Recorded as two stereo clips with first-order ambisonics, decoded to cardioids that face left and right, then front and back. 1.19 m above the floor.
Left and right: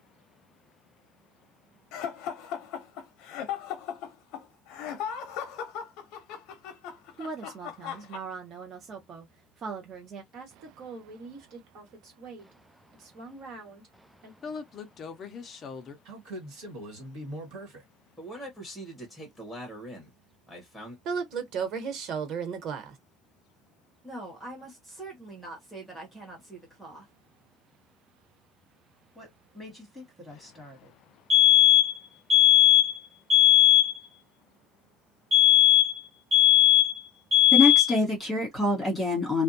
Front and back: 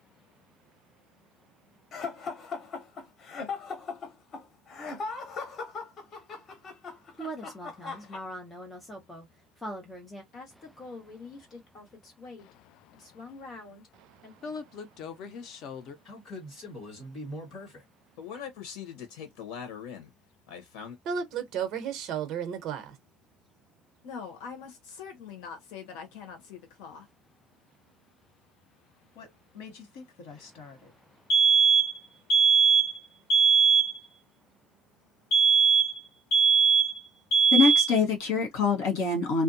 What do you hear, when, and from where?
1.9 s laughter: 60° left, 0.7 m
7.2 s a woman speaking: 75° right, 0.5 m
10.3 s a woman speaking: 55° right, 1.5 m
14.4 s a woman speaking: 35° left, 0.6 m
16.1 s a man speaking: 55° right, 1.8 m
18.2 s a man speaking: straight ahead, 1.0 m
21.1 s a woman speaking: 130° right, 0.9 m
24.0 s a woman speaking: straight ahead, 1.0 m
29.1 s a woman speaking: 5° right, 1.4 m
31.3 s a fire alarm: 25° right, 1.7 m
37.5 s a woman speaking: straight ahead, 1.3 m